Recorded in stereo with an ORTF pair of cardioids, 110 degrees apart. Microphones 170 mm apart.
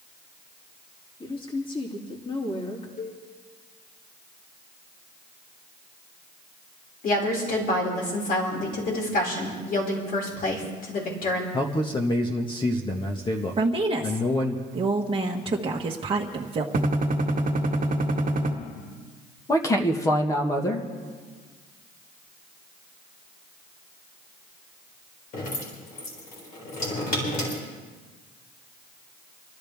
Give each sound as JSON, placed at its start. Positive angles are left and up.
{"t": 1.2, "sound": "a woman speaking", "azimuth_deg": 30, "distance_m": 3.0}
{"t": 3.0, "sound": "a cowbell", "azimuth_deg": 45, "distance_m": 5.5}
{"t": 7.0, "sound": "a woman speaking", "azimuth_deg": 60, "distance_m": 5.5}
{"t": 11.5, "sound": "a man speaking", "azimuth_deg": 30, "distance_m": 1.6}
{"t": 13.6, "sound": "a woman speaking", "azimuth_deg": -30, "distance_m": 1.6}
{"t": 16.7, "sound": "a gunshot", "azimuth_deg": -50, "distance_m": 2.0}
{"t": 19.5, "sound": "a man speaking", "azimuth_deg": 20, "distance_m": 1.7}
{"t": 25.3, "sound": "dripping", "azimuth_deg": 55, "distance_m": 7.0}